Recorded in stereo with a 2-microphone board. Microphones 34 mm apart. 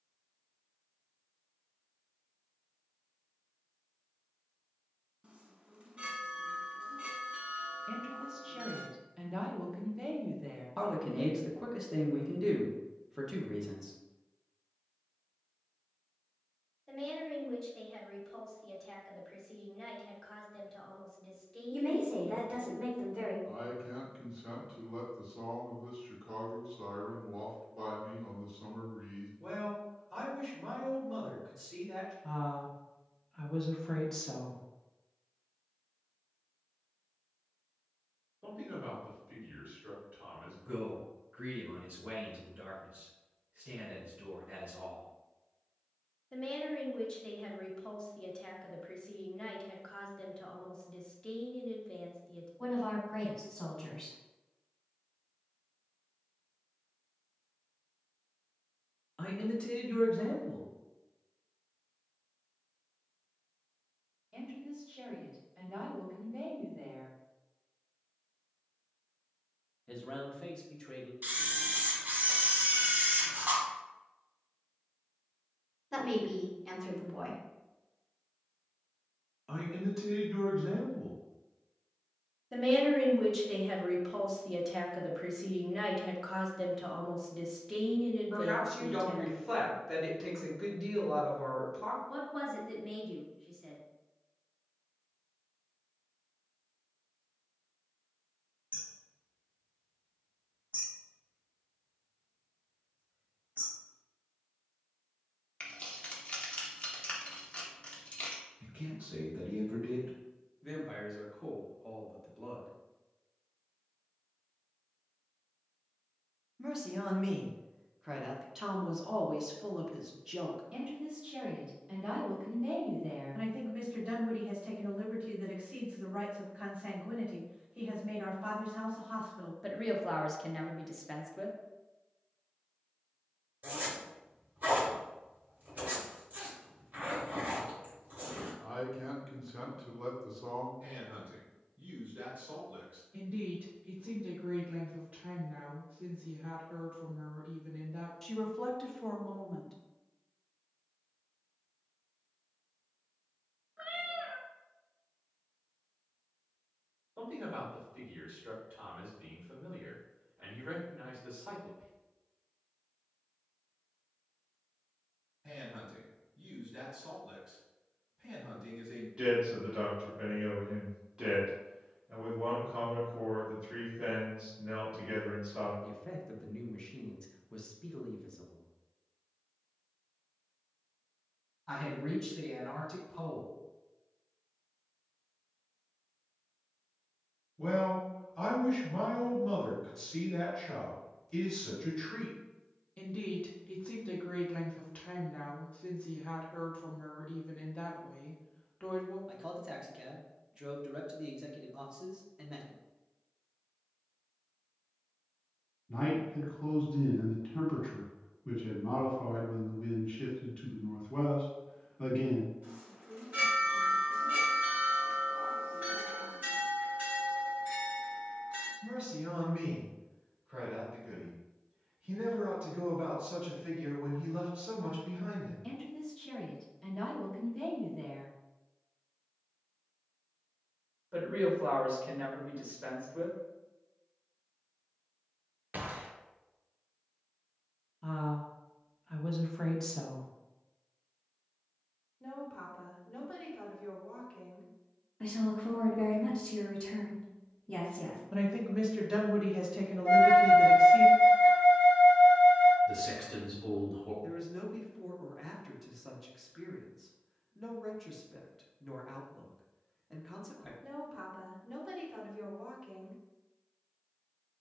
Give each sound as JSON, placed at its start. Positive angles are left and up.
{"t": 5.2, "sound": "a chime", "side_deg": -35, "distance_m": 0.7}
{"t": 7.9, "sound": "a woman speaking", "side_deg": -20, "distance_m": 0.7}
{"t": 10.8, "sound": "a man speaking", "side_deg": -10, "distance_m": 0.8}
{"t": 16.9, "sound": "a woman speaking", "side_deg": 5, "distance_m": 1.2}
{"t": 21.7, "sound": "a woman speaking", "side_deg": -35, "distance_m": 1.2}
{"t": 23.4, "sound": "a man speaking", "side_deg": -20, "distance_m": 1.6}
{"t": 29.4, "sound": "a man speaking", "side_deg": -10, "distance_m": 1.4}
{"t": 32.2, "sound": "a woman speaking", "side_deg": 15, "distance_m": 0.7}
{"t": 38.4, "sound": "a man speaking", "side_deg": -65, "distance_m": 1.7}
{"t": 40.6, "sound": "a man speaking", "side_deg": -65, "distance_m": 1.5}
{"t": 46.3, "sound": "a woman speaking", "side_deg": 25, "distance_m": 0.7}
{"t": 52.6, "sound": "a woman speaking", "side_deg": 15, "distance_m": 1.5}
{"t": 59.2, "sound": "a man speaking", "side_deg": 30, "distance_m": 0.8}
{"t": 64.3, "sound": "a woman speaking", "side_deg": -40, "distance_m": 1.7}
{"t": 69.9, "sound": "a man speaking", "side_deg": 25, "distance_m": 0.8}
{"t": 71.2, "sound": "a camera shutter", "side_deg": -65, "distance_m": 1.0}
{"t": 75.9, "sound": "a woman speaking", "side_deg": -5, "distance_m": 1.0}
{"t": 79.5, "sound": "a man speaking", "side_deg": -10, "distance_m": 0.9}
{"t": 82.5, "sound": "a woman speaking", "side_deg": -5, "distance_m": 0.9}
{"t": 88.3, "sound": "a woman speaking", "side_deg": -5, "distance_m": 1.4}
{"t": 92.1, "sound": "a woman speaking", "side_deg": 0, "distance_m": 1.0}
{"t": 98.7, "sound": "hammering", "side_deg": -60, "distance_m": 1.9}
{"t": 105.6, "sound": "keys jangling", "side_deg": 40, "distance_m": 0.8}
{"t": 108.6, "sound": "a man speaking", "side_deg": -50, "distance_m": 1.7}
{"t": 110.6, "sound": "a man speaking", "side_deg": 0, "distance_m": 1.0}
{"t": 116.6, "sound": "a man speaking", "side_deg": -15, "distance_m": 0.7}
{"t": 118.5, "sound": "a woman speaking", "side_deg": -15, "distance_m": 0.7}
{"t": 120.7, "sound": "a woman speaking", "side_deg": -30, "distance_m": 1.2}
{"t": 123.3, "sound": "a woman speaking", "side_deg": -40, "distance_m": 1.4}
{"t": 129.6, "sound": "a woman speaking", "side_deg": 0, "distance_m": 0.6}
{"t": 133.6, "sound": "a zipper", "side_deg": -70, "distance_m": 1.8}
{"t": 138.6, "sound": "a man speaking", "side_deg": -10, "distance_m": 1.0}
{"t": 140.8, "sound": "a man speaking", "side_deg": -55, "distance_m": 1.9}
{"t": 143.1, "sound": "a woman speaking", "side_deg": -50, "distance_m": 1.3}
{"t": 148.2, "sound": "a woman speaking", "side_deg": 10, "distance_m": 0.7}
{"t": 153.8, "sound": "a cat meowing", "side_deg": -50, "distance_m": 0.9}
{"t": 157.2, "sound": "a man speaking", "side_deg": -60, "distance_m": 1.7}
{"t": 161.8, "sound": "whispering", "side_deg": -35, "distance_m": 1.3}
{"t": 165.4, "sound": "a man speaking", "side_deg": -20, "distance_m": 1.7}
{"t": 169.2, "sound": "a man speaking", "side_deg": -30, "distance_m": 1.2}
{"t": 175.8, "sound": "a man speaking", "side_deg": 25, "distance_m": 0.6}
{"t": 181.7, "sound": "a man speaking", "side_deg": 15, "distance_m": 1.5}
{"t": 187.6, "sound": "a man speaking", "side_deg": 20, "distance_m": 1.7}
{"t": 193.0, "sound": "a woman speaking", "side_deg": 35, "distance_m": 0.8}
{"t": 199.3, "sound": "a man speaking", "side_deg": -25, "distance_m": 0.7}
{"t": 205.9, "sound": "a man speaking", "side_deg": 30, "distance_m": 1.5}
{"t": 212.6, "sound": "a chime", "side_deg": -60, "distance_m": 2.0}
{"t": 218.8, "sound": "a man speaking", "side_deg": -50, "distance_m": 1.9}
{"t": 225.6, "sound": "a woman speaking", "side_deg": 20, "distance_m": 1.2}
{"t": 231.1, "sound": "a woman speaking", "side_deg": -65, "distance_m": 1.6}
{"t": 235.7, "sound": "a gunshot", "side_deg": -65, "distance_m": 0.5}
{"t": 238.0, "sound": "a woman speaking", "side_deg": 15, "distance_m": 0.7}
{"t": 242.2, "sound": "a woman speaking", "side_deg": 30, "distance_m": 1.1}
{"t": 245.2, "sound": "a woman speaking", "side_deg": 25, "distance_m": 0.7}
{"t": 248.3, "sound": "a woman speaking", "side_deg": -20, "distance_m": 0.7}
{"t": 250.1, "sound": "a flute", "side_deg": 40, "distance_m": 0.7}
{"t": 252.9, "sound": "a man speaking", "side_deg": 5, "distance_m": 1.6}
{"t": 254.2, "sound": "a man speaking", "side_deg": 0, "distance_m": 0.8}
{"t": 260.8, "sound": "a woman speaking", "side_deg": -20, "distance_m": 1.0}